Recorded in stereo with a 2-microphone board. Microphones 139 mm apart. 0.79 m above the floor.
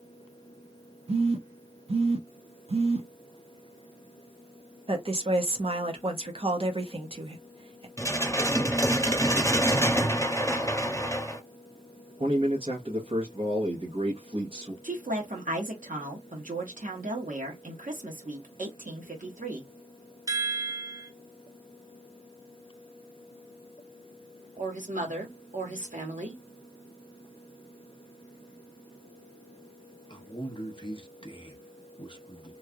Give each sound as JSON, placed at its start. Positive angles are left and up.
{"t": 1.1, "sound": "a phone buzzing", "side_deg": -45, "distance_m": 0.5}
{"t": 4.9, "sound": "a woman speaking", "side_deg": -45, "distance_m": 0.9}
{"t": 8.0, "sound": "dishes clattering", "side_deg": 20, "distance_m": 0.8}
{"t": 12.2, "sound": "a man speaking", "side_deg": -40, "distance_m": 1.1}
{"t": 14.8, "sound": "a woman speaking", "side_deg": -70, "distance_m": 1.1}
{"t": 20.3, "sound": "a chime", "side_deg": -30, "distance_m": 0.6}
{"t": 24.6, "sound": "a woman speaking", "side_deg": -65, "distance_m": 1.6}
{"t": 30.1, "sound": "a man speaking", "side_deg": 35, "distance_m": 1.0}